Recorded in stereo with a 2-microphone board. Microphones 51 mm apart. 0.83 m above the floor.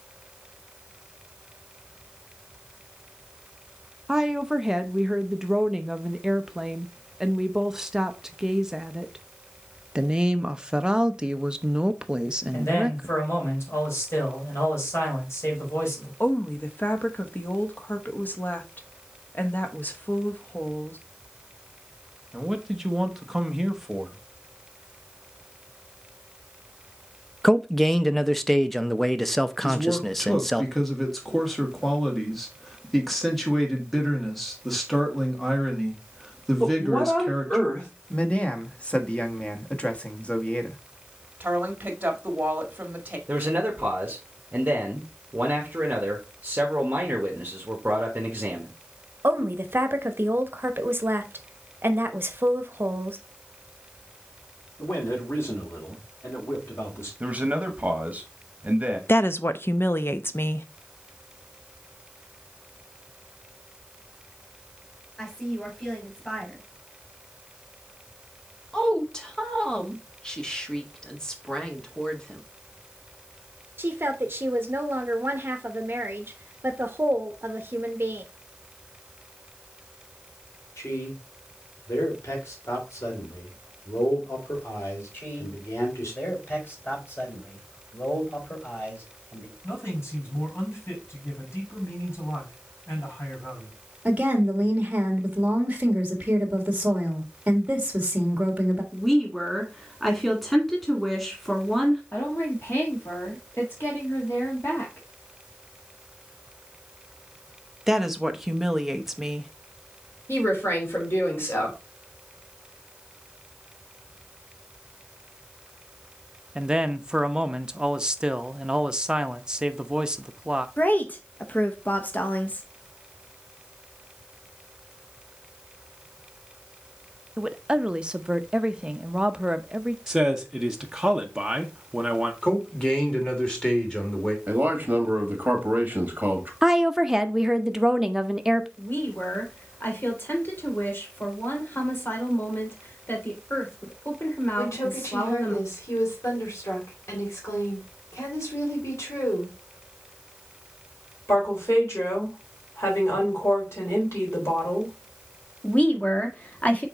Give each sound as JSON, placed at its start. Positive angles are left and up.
{"t": 4.1, "sound": "a woman speaking", "side_deg": -15, "distance_m": 0.5}
{"t": 9.9, "sound": "a woman speaking", "side_deg": -20, "distance_m": 0.6}
{"t": 12.5, "sound": "a man speaking", "side_deg": 70, "distance_m": 4.0}
{"t": 16.2, "sound": "a woman speaking", "side_deg": 35, "distance_m": 1.1}
{"t": 22.3, "sound": "a man speaking", "side_deg": -10, "distance_m": 0.9}
{"t": 27.4, "sound": "a man speaking", "side_deg": 5, "distance_m": 0.5}
{"t": 29.6, "sound": "a man speaking", "side_deg": 0, "distance_m": 1.7}
{"t": 36.6, "sound": "a woman speaking", "side_deg": 30, "distance_m": 2.5}
{"t": 38.1, "sound": "a man speaking", "side_deg": 25, "distance_m": 1.0}
{"t": 41.4, "sound": "a woman speaking", "side_deg": -35, "distance_m": 2.0}
{"t": 43.3, "sound": "a man speaking", "side_deg": -30, "distance_m": 1.4}
{"t": 49.2, "sound": "a woman speaking", "side_deg": -50, "distance_m": 0.9}
{"t": 54.8, "sound": "a man speaking", "side_deg": 60, "distance_m": 3.5}
{"t": 57.2, "sound": "a man speaking", "side_deg": -30, "distance_m": 1.0}
{"t": 59.1, "sound": "a woman speaking", "side_deg": 50, "distance_m": 0.5}
{"t": 65.2, "sound": "a woman speaking", "side_deg": 15, "distance_m": 3.5}
{"t": 68.7, "sound": "a woman speaking", "side_deg": 15, "distance_m": 1.5}
{"t": 73.8, "sound": "a woman speaking", "side_deg": -50, "distance_m": 0.8}
{"t": 80.8, "sound": "a man speaking", "side_deg": 80, "distance_m": 3.0}
{"t": 85.1, "sound": "a man speaking", "side_deg": 45, "distance_m": 3.5}
{"t": 89.6, "sound": "a man speaking", "side_deg": 65, "distance_m": 4.5}
{"t": 94.0, "sound": "a woman speaking", "side_deg": -30, "distance_m": 1.9}
{"t": 98.9, "sound": "a woman speaking", "side_deg": 0, "distance_m": 1.9}
{"t": 102.1, "sound": "a woman speaking", "side_deg": 50, "distance_m": 1.5}
{"t": 107.9, "sound": "a woman speaking", "side_deg": -5, "distance_m": 0.8}
{"t": 110.3, "sound": "a woman speaking", "side_deg": 50, "distance_m": 2.5}
{"t": 116.5, "sound": "a man speaking", "side_deg": -15, "distance_m": 0.6}
{"t": 120.8, "sound": "a woman speaking", "side_deg": 30, "distance_m": 0.8}
{"t": 127.4, "sound": "a woman speaking", "side_deg": -20, "distance_m": 0.6}
{"t": 130.1, "sound": "a man speaking", "side_deg": -15, "distance_m": 0.7}
{"t": 132.4, "sound": "a man speaking", "side_deg": 20, "distance_m": 1.8}
{"t": 134.5, "sound": "a man speaking", "side_deg": -35, "distance_m": 1.9}
{"t": 136.6, "sound": "a woman speaking", "side_deg": -10, "distance_m": 0.7}
{"t": 138.8, "sound": "a woman speaking", "side_deg": 45, "distance_m": 2.5}
{"t": 144.6, "sound": "a woman speaking", "side_deg": 80, "distance_m": 3.0}
{"t": 151.3, "sound": "a woman speaking", "side_deg": 65, "distance_m": 4.0}
{"t": 155.6, "sound": "a woman speaking", "side_deg": 30, "distance_m": 1.5}